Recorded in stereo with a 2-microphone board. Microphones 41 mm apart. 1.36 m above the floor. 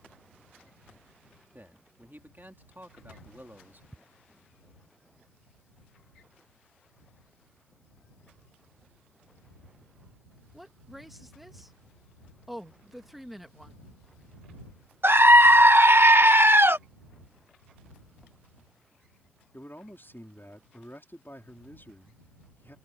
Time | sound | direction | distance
1.5 | a man speaking | 50° right (ahead or behind) | ?
3.9 | ticking | 10° left (ahead or behind) | ?
10.5 | a woman speaking | 5° right (ahead or behind) | ?
15.0 | a scream | 65° right (ahead or behind) | ?
19.5 | a man speaking | 60° left (ahead or behind) | ?